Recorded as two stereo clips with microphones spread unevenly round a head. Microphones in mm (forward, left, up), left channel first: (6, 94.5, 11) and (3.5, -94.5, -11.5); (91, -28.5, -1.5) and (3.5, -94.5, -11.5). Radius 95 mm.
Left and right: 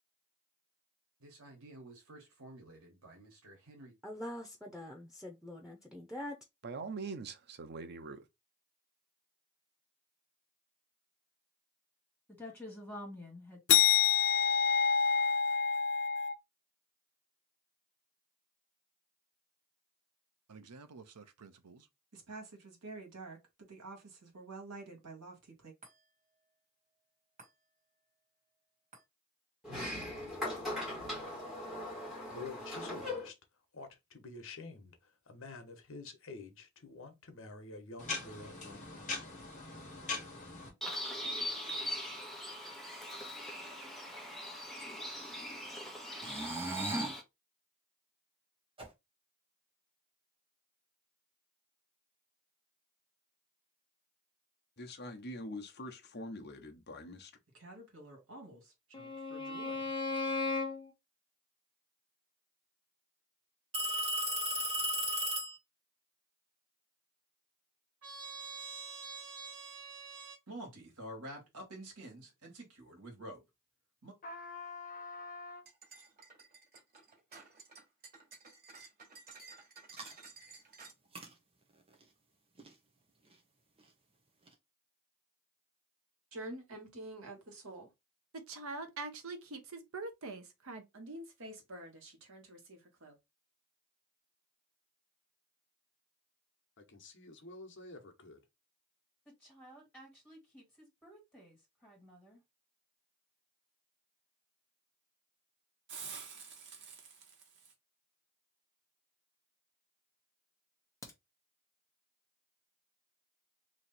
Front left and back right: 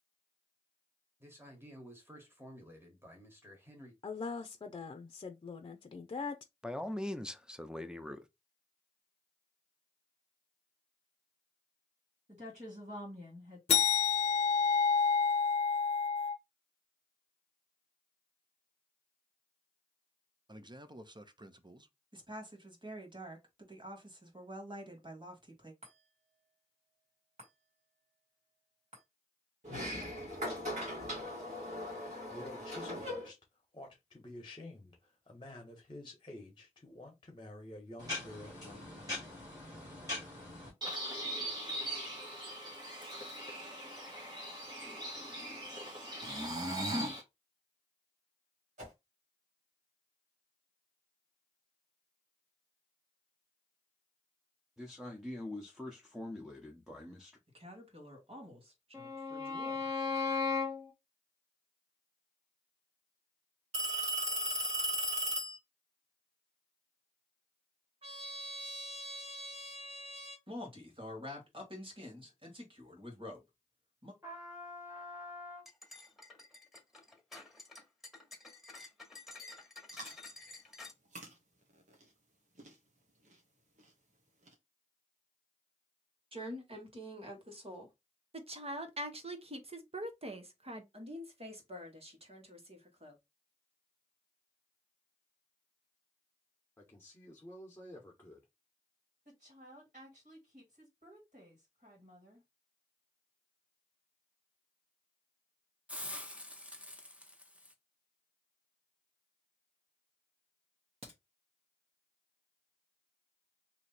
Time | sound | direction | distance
1.2 | a man speaking | 75° right | 1.3 m
4.0 | a woman speaking | straight ahead | 0.6 m
6.6 | a man speaking | 60° right | 0.7 m
12.3 | a woman speaking | 170° left | 2 m
13.7 | a bell | 75° left | 0.7 m
20.5 | a man speaking | 90° right | 0.7 m
22.1 | a woman speaking | 95° right | 1.7 m
25.8 | a chime | 140° right | 2.0 m
29.6 | a sliding door | straight behind | 1.7 m
32.3 | a man speaking | 100° left | 1.1 m
38.0 | ticking | 145° left | 1.3 m
40.8 | a bird | 170° left | 0.9 m
46.2 | snoring | 170° right | 0.6 m
48.8 | a whoosh | 155° right | 1.7 m
54.8 | a man speaking | 130° left | 0.9 m
57.5 | a woman speaking | 115° right | 2 m
58.9 | a violin | 145° left | 0.7 m
63.7 | a phone ringing | 150° right | 1.7 m
68.0 | a trumpet | 110° right | 2 m
70.5 | a man speaking | 105° right | 1.7 m
74.2 | a trumpet | 140° left | 0.7 m
75.7 | cutlery clinking | 50° right | 1.5 m
79.9 | chewing | 150° right | 0.9 m
86.3 | a woman speaking | 110° right | 1.7 m
88.3 | a woman speaking | 115° right | 1.0 m
90.9 | a woman speaking | 115° right | 1.5 m
96.8 | a man speaking | 115° left | 1.1 m
99.2 | a woman speaking | 170° left | 2.0 m
105.9 | a hiss | 65° right | 1.1 m
111.0 | a crack | 160° left | 1.0 m